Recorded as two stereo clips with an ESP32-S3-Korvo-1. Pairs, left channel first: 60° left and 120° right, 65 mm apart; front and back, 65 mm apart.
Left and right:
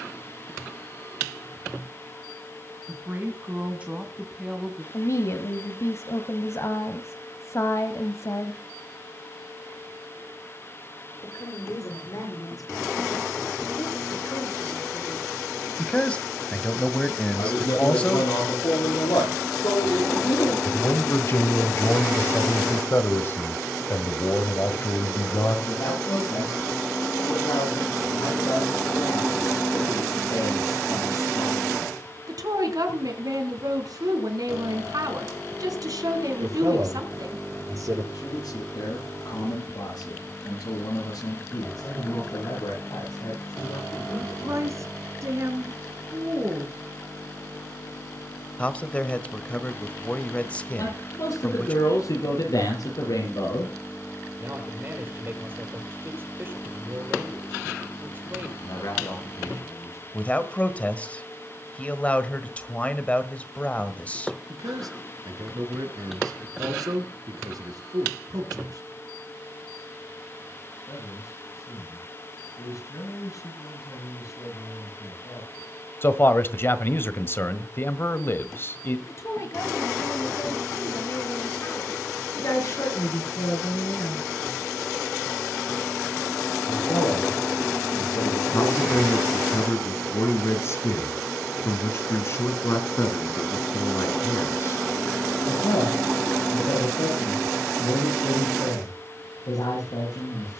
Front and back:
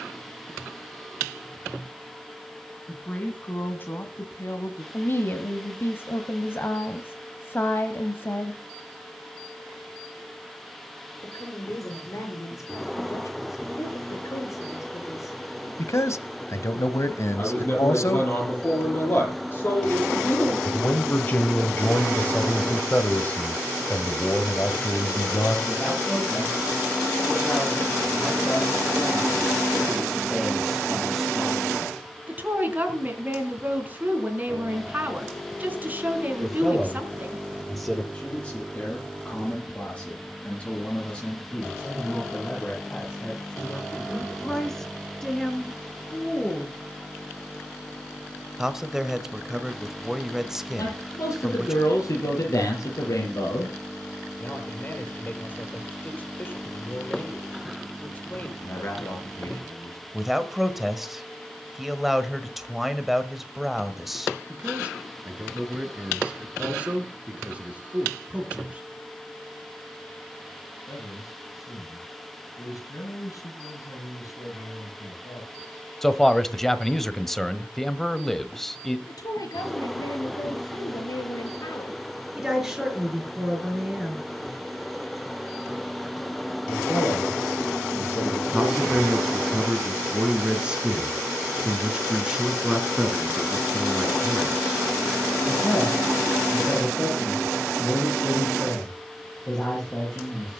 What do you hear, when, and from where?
2.9 s a woman speaking: 70° right, 2 m; by 4.8 s 35° right, 2.0 m
4.9 s a woman speaking: 40° left, 1.3 m
11.2 s a woman speaking: 35° left, 7 m
15.8 s a man speaking: 10° right, 1.4 m
17.4 s a man speaking: 60° left, 9 m
20.6 s a man speaking: 45° left, 1.5 m
25.7 s a man speaking: 90° left, 9 m
32.3 s a woman speaking: 120° right, 4 m
36.4 s a man speaking: 90° right, 6.5 m
38.1 s a man speaking: 70° left, 8.5 m
41.5 s a man speaking: 65° left, 9.5 m
44.1 s a woman speaking: 80° right, 3.5 m
48.6 s a man speaking: 105° left, 1.0 m
50.8 s a man speaking: 40° left, 5.5 m
54.4 s a man speaking: 65° right, 8 m
58.6 s a man speaking: 50° left, 5 m
60.1 s a man speaking: 95° left, 1.6 m
64.5 s a man speaking: 110° right, 3 m
70.9 s a man speaking: 30° left, 7 m
76.0 s a man speaking: 80° left, 1.1 m
79.1 s a woman speaking: 15° left, 5 m
82.4 s a woman speaking: 95° left, 5 m
86.7 s a man speaking: 55° left, 8.5 m
88.5 s a man speaking: 105° left, 3.5 m
95.5 s a man speaking: 80° left, 9 m